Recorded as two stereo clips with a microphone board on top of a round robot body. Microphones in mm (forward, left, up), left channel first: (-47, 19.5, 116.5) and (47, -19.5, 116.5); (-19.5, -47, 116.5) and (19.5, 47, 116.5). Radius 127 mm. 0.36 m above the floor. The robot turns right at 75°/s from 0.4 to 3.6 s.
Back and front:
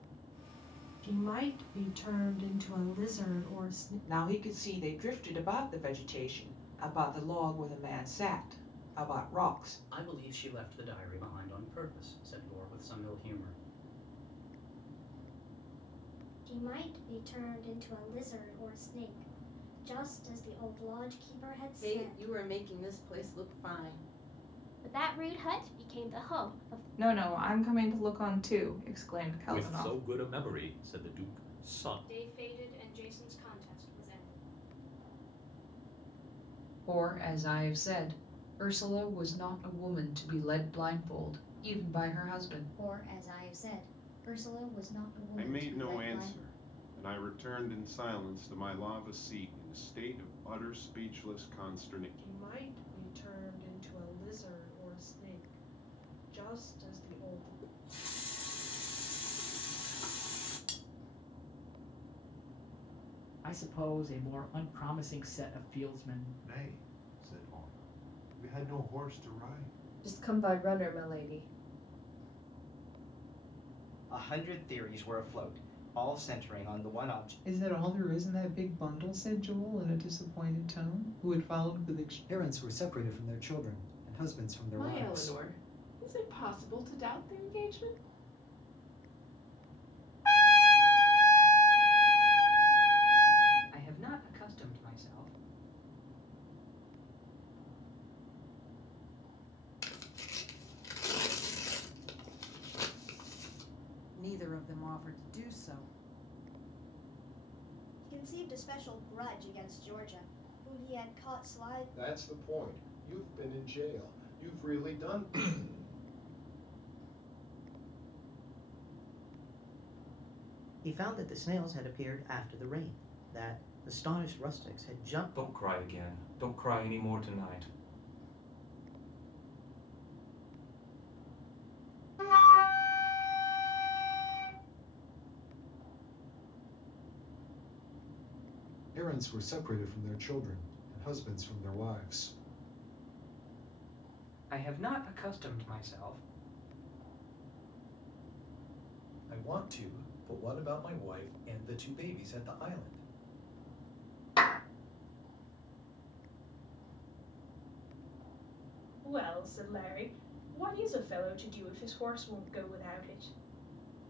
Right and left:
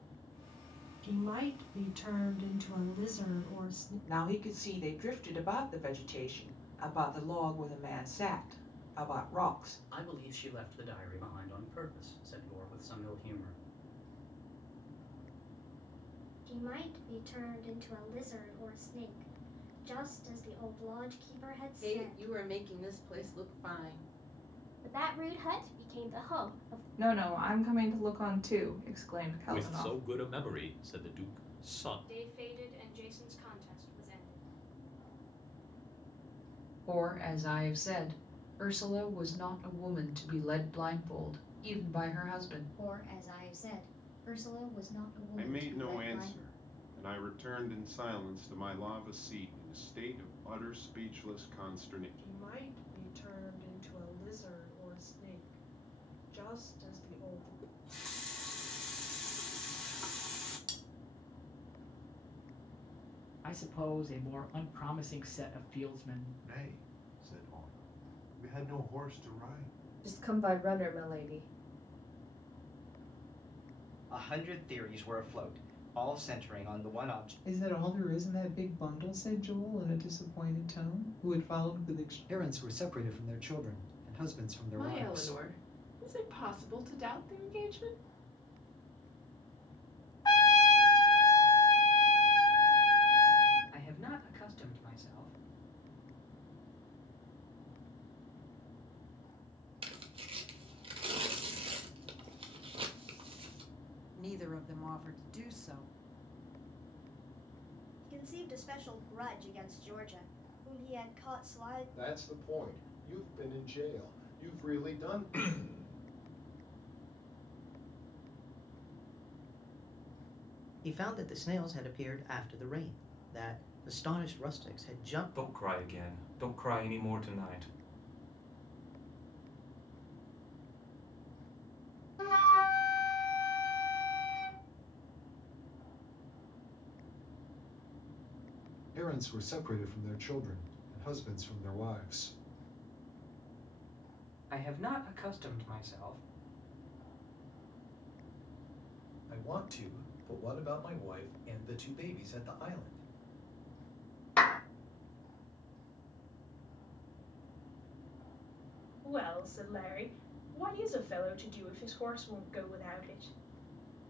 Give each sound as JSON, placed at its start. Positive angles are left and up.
{"t": 1.0, "sound": "a woman speaking", "azimuth_deg": 80, "distance_m": 1.4}
{"t": 4.1, "sound": "a woman speaking", "azimuth_deg": -160, "distance_m": 1.6}
{"t": 9.9, "sound": "a man speaking", "azimuth_deg": -165, "distance_m": 1.7}
{"t": 16.5, "sound": "a woman speaking", "azimuth_deg": 135, "distance_m": 1.9}
{"t": 21.8, "sound": "a woman speaking", "azimuth_deg": 130, "distance_m": 1.4}
{"t": 24.8, "sound": "a woman speaking", "azimuth_deg": 80, "distance_m": 0.9}
{"t": 27.0, "sound": "a woman speaking", "azimuth_deg": 75, "distance_m": 1.3}
{"t": 29.5, "sound": "a man speaking", "azimuth_deg": -15, "distance_m": 0.8}
{"t": 32.1, "sound": "a woman speaking", "azimuth_deg": 140, "distance_m": 1.4}
{"t": 36.9, "sound": "a woman speaking", "azimuth_deg": 170, "distance_m": 1.6}
{"t": 42.8, "sound": "a woman speaking", "azimuth_deg": -160, "distance_m": 1.6}
{"t": 45.4, "sound": "a man speaking", "azimuth_deg": 120, "distance_m": 0.9}
{"t": 52.2, "sound": "a woman speaking", "azimuth_deg": -175, "distance_m": 1.7}
{"t": 57.6, "sound": "a running tap", "azimuth_deg": 165, "distance_m": 1.1}
{"t": 60.7, "sound": "cutlery clinking", "azimuth_deg": 50, "distance_m": 0.7}
{"t": 63.4, "sound": "a man speaking", "azimuth_deg": -175, "distance_m": 0.9}
{"t": 66.4, "sound": "a man speaking", "azimuth_deg": 10, "distance_m": 1.3}
{"t": 70.0, "sound": "a woman speaking", "azimuth_deg": 125, "distance_m": 1.7}
{"t": 74.1, "sound": "a man speaking", "azimuth_deg": 135, "distance_m": 1.3}
{"t": 77.5, "sound": "a woman speaking", "azimuth_deg": -100, "distance_m": 1.6}
{"t": 82.3, "sound": "a man speaking", "azimuth_deg": 135, "distance_m": 1.1}
{"t": 84.8, "sound": "a woman speaking", "azimuth_deg": 145, "distance_m": 1.7}
{"t": 90.2, "sound": "a trumpet", "azimuth_deg": -150, "distance_m": 0.9}
{"t": 93.7, "sound": "a man speaking", "azimuth_deg": -145, "distance_m": 1.5}
{"t": 99.8, "sound": "tearing paper", "azimuth_deg": 100, "distance_m": 0.5}
{"t": 104.2, "sound": "a woman speaking", "azimuth_deg": 145, "distance_m": 0.8}
{"t": 108.0, "sound": "a woman speaking", "azimuth_deg": 140, "distance_m": 1.1}
{"t": 112.0, "sound": "a man speaking", "azimuth_deg": -160, "distance_m": 1.9}
{"t": 115.3, "sound": "throat clearing", "azimuth_deg": -45, "distance_m": 0.6}
{"t": 120.8, "sound": "a man speaking", "azimuth_deg": -20, "distance_m": 0.8}
{"t": 125.3, "sound": "a man speaking", "azimuth_deg": 160, "distance_m": 1.7}
{"t": 132.2, "sound": "a flute", "azimuth_deg": -145, "distance_m": 1.0}
{"t": 138.9, "sound": "a man speaking", "azimuth_deg": -165, "distance_m": 1.7}
{"t": 144.5, "sound": "a man speaking", "azimuth_deg": 110, "distance_m": 1.5}
{"t": 149.3, "sound": "a man speaking", "azimuth_deg": -160, "distance_m": 1.6}
{"t": 154.4, "sound": "a clap", "azimuth_deg": 170, "distance_m": 1.2}
{"t": 159.0, "sound": "a woman speaking", "azimuth_deg": 180, "distance_m": 1.9}